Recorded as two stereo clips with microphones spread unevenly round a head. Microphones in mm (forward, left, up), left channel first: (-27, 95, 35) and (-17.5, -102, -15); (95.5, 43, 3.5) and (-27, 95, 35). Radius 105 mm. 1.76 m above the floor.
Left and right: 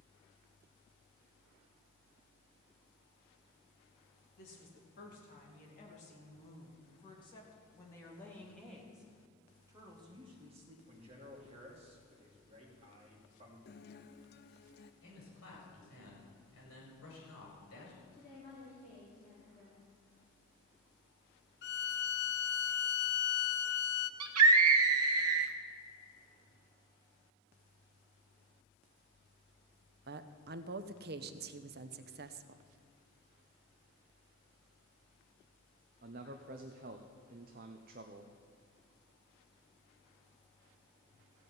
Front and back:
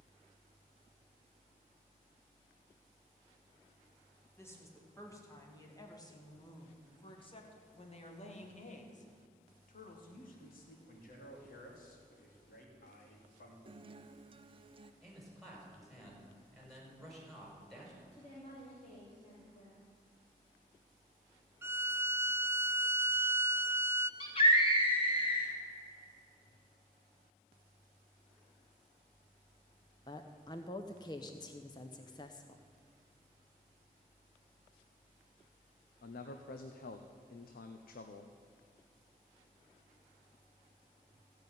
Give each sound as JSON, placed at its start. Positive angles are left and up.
{"t": 4.4, "sound": "a woman speaking", "azimuth_deg": 50, "distance_m": 3.0}
{"t": 10.9, "sound": "a man speaking", "azimuth_deg": -20, "distance_m": 3.0}
{"t": 13.7, "sound": "a guitar", "azimuth_deg": 120, "distance_m": 0.6}
{"t": 15.0, "sound": "a man speaking", "azimuth_deg": 70, "distance_m": 5.5}
{"t": 18.1, "sound": "a woman speaking", "azimuth_deg": 25, "distance_m": 3.0}
{"t": 21.6, "sound": "a violin", "azimuth_deg": 95, "distance_m": 0.5}
{"t": 24.2, "sound": "a scream", "azimuth_deg": -90, "distance_m": 1.3}
{"t": 30.1, "sound": "a woman speaking", "azimuth_deg": -85, "distance_m": 0.6}
{"t": 36.0, "sound": "a man speaking", "azimuth_deg": -35, "distance_m": 0.7}